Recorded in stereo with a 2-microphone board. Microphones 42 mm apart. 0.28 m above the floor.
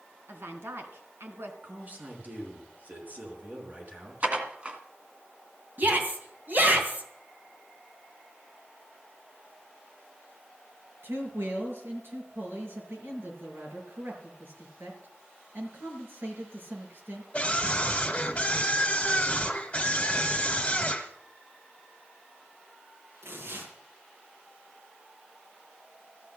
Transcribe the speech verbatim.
A Van Dyke, and worth... Of course I do, said Sylvia, right out. Yes! Yes! Two wheels and two pulleys at the end of the rudder corrected this defect and compensated to some extent.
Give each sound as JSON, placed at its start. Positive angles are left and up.
{"t": 0.3, "sound": "a woman speaking", "side_deg": -65, "distance_m": 2.5}
{"t": 1.6, "sound": "a man speaking", "side_deg": -45, "distance_m": 4.0}
{"t": 4.2, "sound": "dishes clattering", "side_deg": -30, "distance_m": 1.7}
{"t": 5.8, "sound": "a shout", "side_deg": -45, "distance_m": 2.5}
{"t": 11.0, "sound": "a man speaking", "side_deg": -65, "distance_m": 4.5}
{"t": 17.3, "sound": "a scream", "side_deg": 30, "distance_m": 1.3}
{"t": 23.2, "sound": "tearing paper", "side_deg": -80, "distance_m": 7.5}